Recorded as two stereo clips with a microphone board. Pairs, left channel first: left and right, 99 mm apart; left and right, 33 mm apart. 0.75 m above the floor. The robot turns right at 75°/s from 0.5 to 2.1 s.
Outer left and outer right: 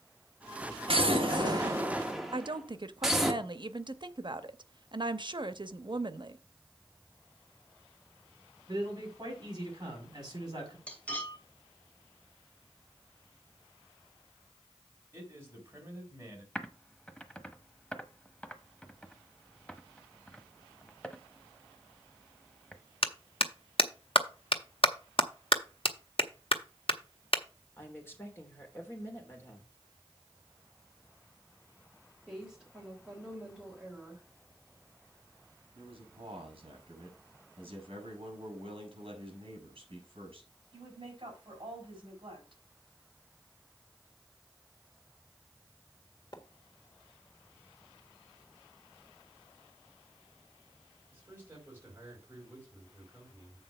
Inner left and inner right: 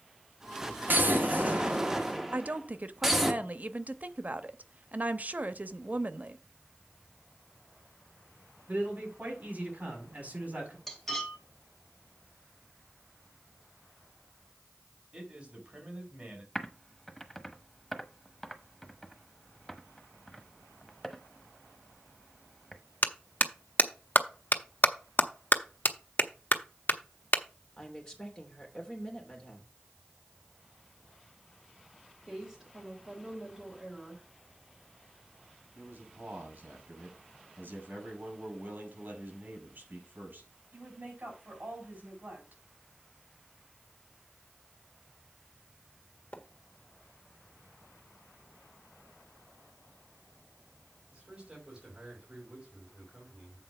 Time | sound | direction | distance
0.9 | an explosion | 95° right | 1.2 m
2.3 | a woman speaking | 55° right (ahead or behind) | 0.7 m
8.7 | a man speaking | 45° right (ahead or behind) | 5.5 m
10.9 | cutlery clinking | 15° left (ahead or behind) | 2.5 m
15.1 | a man speaking | 25° right (ahead or behind) | 4.5 m
16.6 | typing on a keyboard | 10° left (ahead or behind) | 0.9 m
23.0 | a clap | 70° left (ahead or behind) | 0.8 m
27.8 | a woman speaking | 25° left (ahead or behind) | 3 m
32.3 | a woman speaking | 15° right (ahead or behind) | 3.5 m
35.8 | a man speaking | 65° right (ahead or behind) | 5.5 m
40.7 | a woman speaking | 55° right (ahead or behind) | 6 m
46.3 | a splash | 45° left (ahead or behind) | 1.4 m
51.1 | a man speaking | 30° right (ahead or behind) | 4.5 m